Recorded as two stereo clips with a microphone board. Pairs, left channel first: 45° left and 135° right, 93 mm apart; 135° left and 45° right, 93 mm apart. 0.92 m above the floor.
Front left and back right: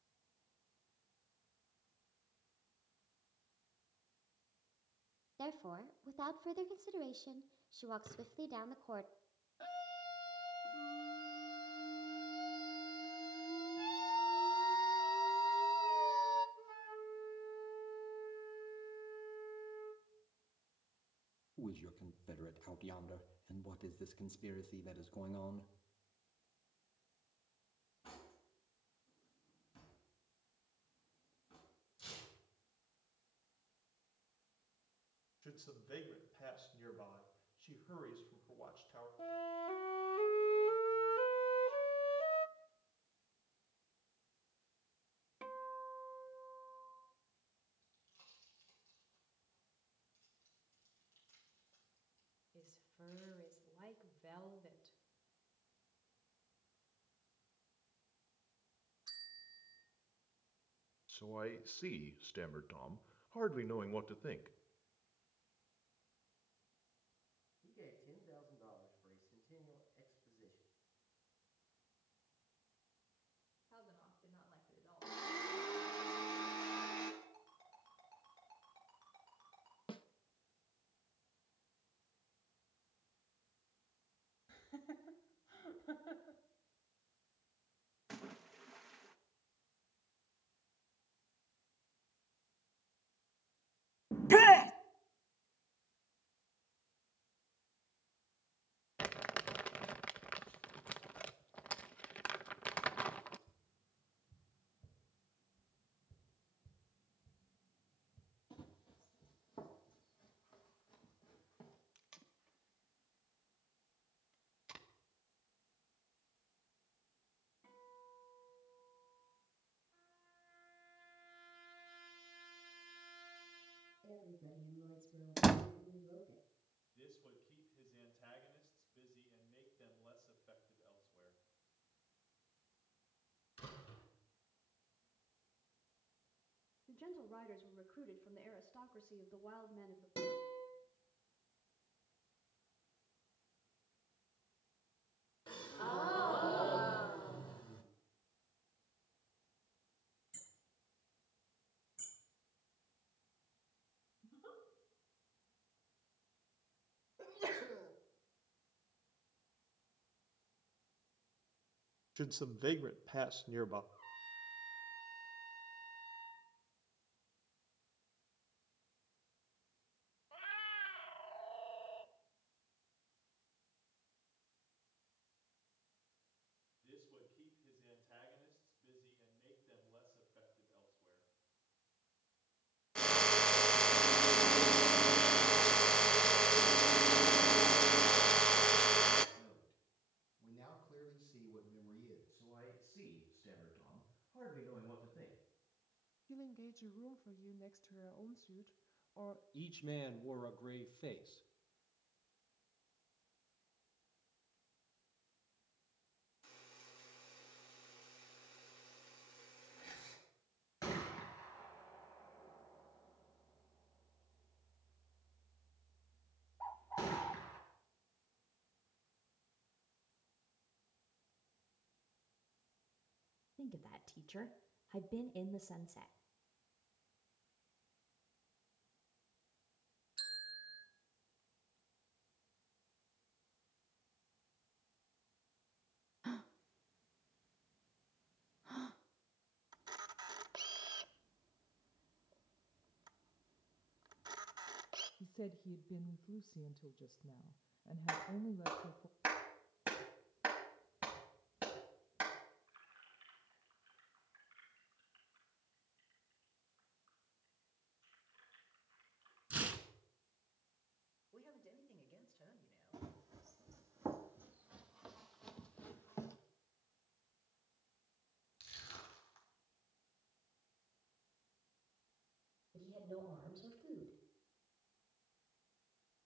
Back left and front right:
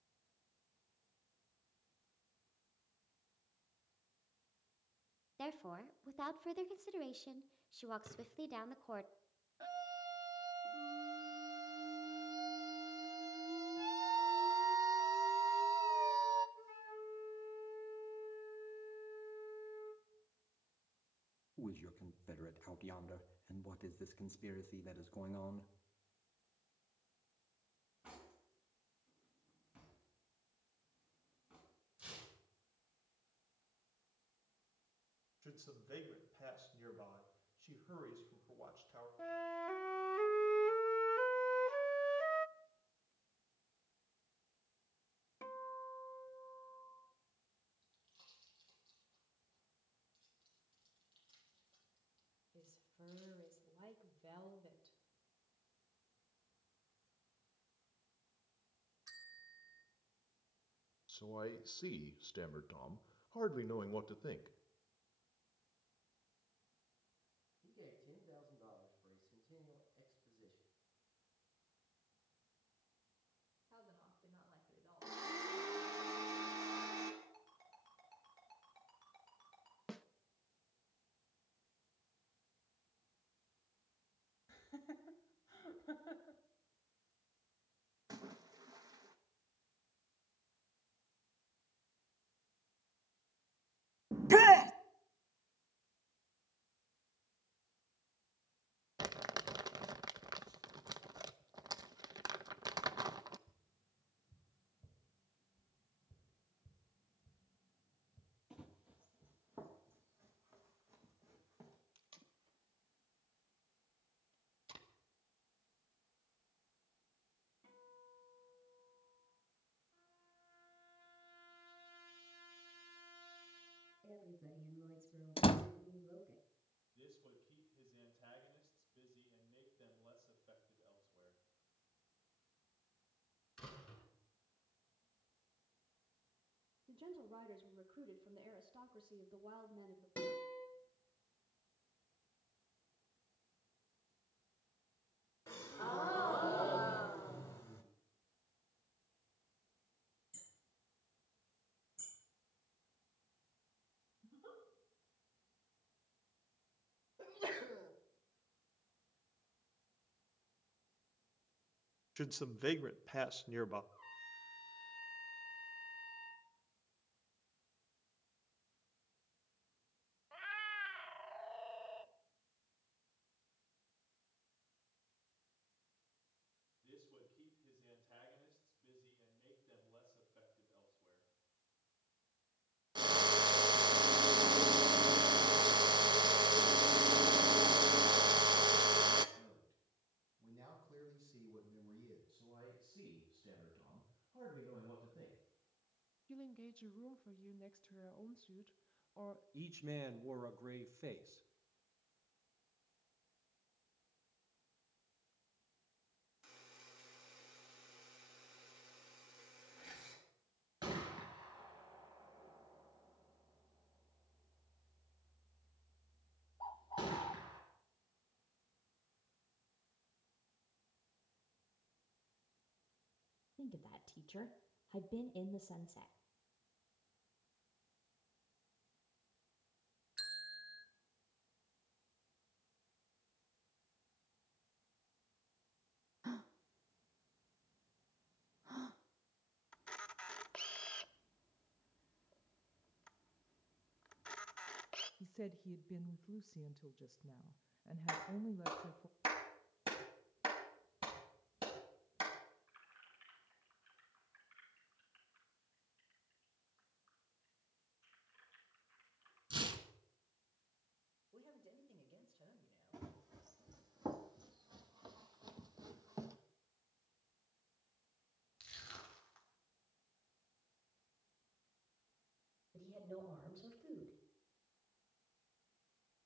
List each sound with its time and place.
5.4 s a woman speaking: 130° right, 0.8 m
8.1 s a drawer: 95° right, 6.5 m
9.6 s a scream: 5° left, 1.4 m
16.6 s a flute: 15° left, 3 m
21.6 s a man speaking: 65° left, 1.3 m
28.0 s cutlery clinking: 35° left, 4.5 m
32.0 s tearing paper: 30° left, 5 m
35.4 s a man speaking: 10° left, 5 m
39.2 s a flute: 55° left, 0.6 m
45.4 s a guitar: 155° left, 0.7 m
47.8 s a pop: 20° right, 7.5 m
52.5 s a woman speaking: 55° right, 3 m
59.1 s a bell: 95° right, 2.5 m
61.1 s a man speaking: 110° left, 0.9 m
67.6 s a man speaking: 10° right, 8 m
73.7 s a woman speaking: 5° left, 4 m
75.0 s a blender: 5° left, 3 m
77.2 s a ringtone: 90° right, 5.5 m
79.9 s a snare drum: 45° left, 0.6 m
84.5 s laughter: 80° left, 3 m
88.1 s a splash: 45° right, 1.2 m
94.1 s a shout: 5° right, 0.6 m
99.0 s crumpling: 25° right, 0.5 m
103.5 s tapping: 70° left, 5 m
108.5 s running footsteps: 35° left, 1.6 m; by 111.8 s 10° left, 4 m
112.0 s tape being pulled: 55° right, 1.6 m
117.6 s a guitar: 70° right, 7.5 m
119.9 s a trumpet: 55° right, 7.5 m
124.0 s a woman speaking: 105° right, 8 m
125.4 s a door slam: 135° left, 0.9 m
127.0 s a man speaking: 35° right, 6 m
133.6 s a door slam: 50° left, 8 m
136.9 s a woman speaking: 25° right, 2.5 m
140.2 s a guitar: 60° left, 5.5 m
145.5 s a gasp: 75° left, 2 m
150.3 s hammering: 40° right, 9.5 m
154.2 s a giggle: 5° left, 6 m
157.2 s a sneeze: 80° right, 3.5 m
162.2 s a man speaking: 135° right, 0.7 m
163.9 s a trumpet: 45° left, 5.5 m
170.3 s a cat meowing: 40° left, 0.9 m
176.8 s a man speaking: 65° right, 8.5 m
182.9 s a drill: 35° right, 0.9 m
189.3 s a man speaking: 5° left, 6.5 m
192.3 s a man speaking: 15° right, 6 m
196.3 s a woman speaking: 65° left, 0.9 m
199.5 s a man speaking: 10° left, 1.2 m
206.4 s a buzzer: 40° left, 7.5 m
210.8 s a gunshot: 5° right, 5 m
216.6 s a bird: 115° left, 0.6 m
223.6 s a woman speaking: 100° left, 1.0 m
230.2 s a bell: 125° right, 2.5 m
236.2 s a gasp: 35° right, 1.0 m
239.7 s a camera shutter: 150° right, 0.5 m
245.2 s a woman speaking: 45° left, 0.6 m
248.1 s a clap: 65° right, 6 m
252.7 s keys jangling: 95° right, 7.5 m
259.5 s tearing paper: 65° right, 1.6 m
261.3 s a man speaking: 35° right, 4 m
262.9 s running footsteps: 90° right, 2.5 m; by 266.4 s straight ahead, 1.3 m
268.6 s crushing: 55° left, 5.5 m
272.7 s a woman speaking: 100° right, 4 m